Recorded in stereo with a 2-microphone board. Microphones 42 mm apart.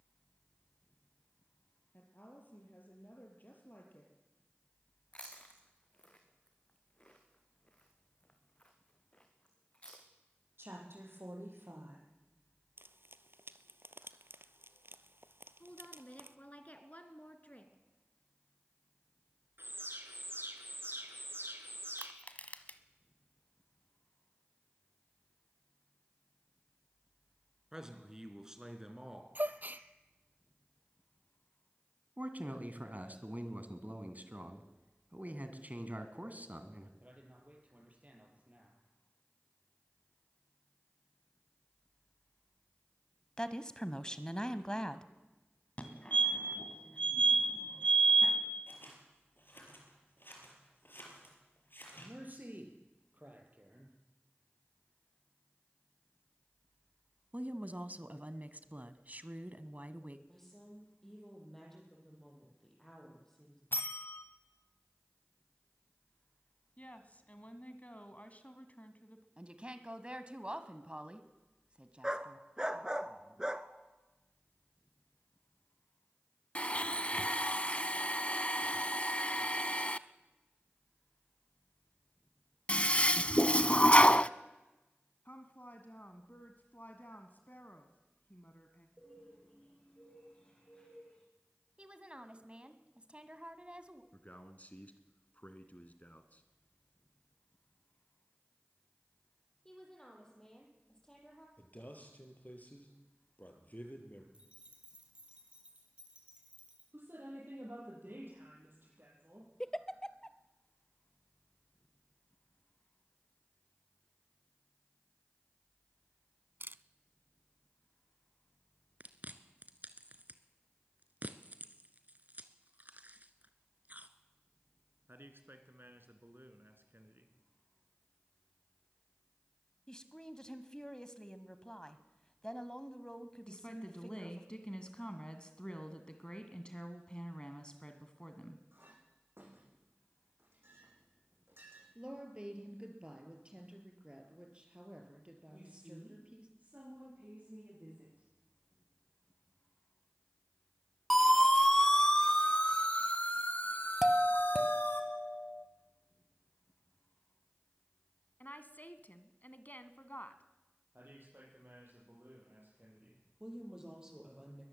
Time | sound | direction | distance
1.9 | a woman speaking | 45° left (ahead or behind) | 4 m
5.1 | chewing | 25° left (ahead or behind) | 3.5 m
10.6 | a woman speaking | 65° right (ahead or behind) | 7 m
12.8 | frying | 65° right (ahead or behind) | 0.9 m
15.6 | a woman speaking | 35° left (ahead or behind) | 2.5 m
19.6 | an alarm | 65° right (ahead or behind) | 2.5 m
22.0 | crushing | 40° left (ahead or behind) | 1.2 m
27.7 | a man speaking | 10° right (ahead or behind) | 3.5 m
29.4 | a gasp | 45° right (ahead or behind) | 0.9 m
32.2 | a man speaking | 40° right (ahead or behind) | 2 m
37.0 | a man speaking | 35° right (ahead or behind) | 6 m
43.4 | a woman speaking | 20° left (ahead or behind) | 1.1 m
45.8 | a fire alarm | 30° left (ahead or behind) | 2.5 m
48.7 | scissors | 50° left (ahead or behind) | 5.5 m
52.0 | a man speaking | 40° right (ahead or behind) | 5 m
57.3 | a woman speaking | 40° right (ahead or behind) | 1.3 m
60.3 | a woman speaking | 5° left (ahead or behind) | 8.5 m
63.7 | a bell | 65° left (ahead or behind) | 1.5 m
66.8 | a woman speaking | 35° left (ahead or behind) | 1.8 m
69.4 | a woman speaking | 25° right (ahead or behind) | 1.2 m
72.0 | a dog barking | 20° right (ahead or behind) | 1.2 m
76.5 | a blender | 30° left (ahead or behind) | 0.6 m
82.7 | a toilet flushing | 25° left (ahead or behind) | 0.5 m
85.2 | a woman speaking | 45° left (ahead or behind) | 1.6 m
89.0 | a bird | 30° left (ahead or behind) | 9 m
91.8 | a woman speaking | 30° right (ahead or behind) | 1.6 m
94.1 | a man speaking | 35° left (ahead or behind) | 2 m
99.7 | a woman speaking | 15° left (ahead or behind) | 7 m
101.6 | a man speaking | 40° left (ahead or behind) | 4.5 m
104.3 | keys jangling | 25° right (ahead or behind) | 4.5 m
106.9 | a woman speaking | 55° right (ahead or behind) | 8 m
109.6 | a giggle | 15° left (ahead or behind) | 0.8 m
116.6 | a camera shutter | 60° right (ahead or behind) | 0.5 m
119.0 | chewing | 40° right (ahead or behind) | 1.4 m
125.1 | a man speaking | 60° right (ahead or behind) | 3 m
129.9 | a woman speaking | 15° left (ahead or behind) | 1.3 m
133.5 | a woman speaking | 20° left (ahead or behind) | 1.8 m
138.7 | a clink | 65° right (ahead or behind) | 8 m
141.9 | a woman speaking | 20° right (ahead or behind) | 4 m
145.5 | a woman speaking | 40° right (ahead or behind) | 9.5 m
151.1 | a siren | 5° left (ahead or behind) | 3 m
154.0 | a doorbell | 10° right (ahead or behind) | 1.4 m
158.4 | a woman speaking | 45° left (ahead or behind) | 1.4 m
160.9 | a man speaking | 55° right (ahead or behind) | 8 m
163.4 | a woman speaking | 15° right (ahead or behind) | 7 m